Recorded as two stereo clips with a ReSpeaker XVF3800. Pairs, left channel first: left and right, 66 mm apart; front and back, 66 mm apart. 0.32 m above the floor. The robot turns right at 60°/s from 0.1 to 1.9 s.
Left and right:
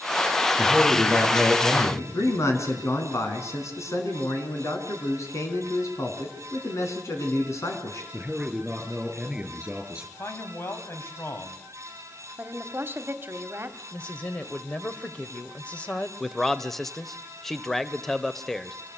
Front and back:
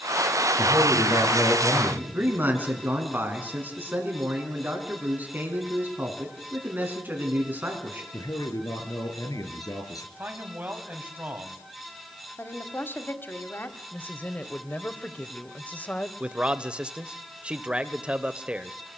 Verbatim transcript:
Behold, that led wondering. Three months had gone by since the Sunday morning when Doctor Bruce came into his pulpit with the message of the new discipleship. But Harry did not know any of these officers. Find him well and strong. But in the flush of victory, Rat... Missus Innet would never forgive you, and society... With Rob's assistance, she dragged the tub upstairs,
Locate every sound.
0.6 s a man speaking: 15° right, 6 m; by 2.0 s 65° left, 6 m
2.1 s a man speaking: 125° left, 4 m
8.1 s a man speaking: 15° right, 4.5 m
10.2 s a man speaking: 125° left, 2.5 m
12.4 s a woman speaking: 45° right, 1.6 m
13.9 s a woman speaking: 40° left, 1.3 m
16.2 s a man speaking: 165° left, 0.9 m